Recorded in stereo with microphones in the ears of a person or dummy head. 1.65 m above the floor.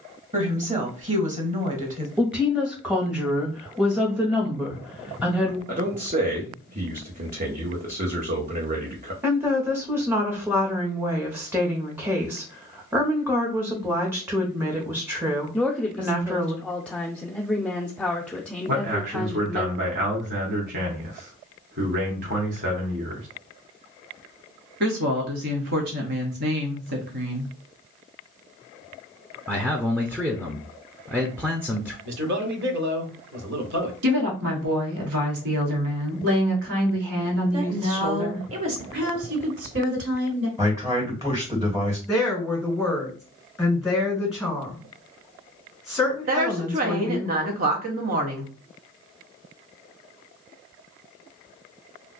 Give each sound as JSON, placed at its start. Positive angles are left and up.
{"t": 0.3, "sound": "a woman speaking", "side_deg": -40, "distance_m": 0.9}
{"t": 2.2, "sound": "a woman speaking", "side_deg": -5, "distance_m": 1.0}
{"t": 5.7, "sound": "a man speaking", "side_deg": -35, "distance_m": 0.9}
{"t": 9.2, "sound": "a woman speaking", "side_deg": -10, "distance_m": 0.9}
{"t": 15.5, "sound": "a woman speaking", "side_deg": 5, "distance_m": 0.5}
{"t": 18.7, "sound": "a man speaking", "side_deg": -55, "distance_m": 0.8}
{"t": 24.8, "sound": "a woman speaking", "side_deg": -55, "distance_m": 0.6}
{"t": 29.5, "sound": "a man speaking", "side_deg": -10, "distance_m": 0.5}
{"t": 32.0, "sound": "a man speaking", "side_deg": -60, "distance_m": 0.7}
{"t": 34.0, "sound": "a woman speaking", "side_deg": -65, "distance_m": 1.1}
{"t": 37.5, "sound": "a woman speaking", "side_deg": -35, "distance_m": 0.7}
{"t": 38.9, "sound": "a woman speaking", "side_deg": -65, "distance_m": 1.9}
{"t": 40.6, "sound": "a man speaking", "side_deg": -20, "distance_m": 1.4}
{"t": 42.1, "sound": "a woman speaking", "side_deg": 0, "distance_m": 1.5}
{"t": 46.3, "sound": "a woman speaking", "side_deg": -45, "distance_m": 0.8}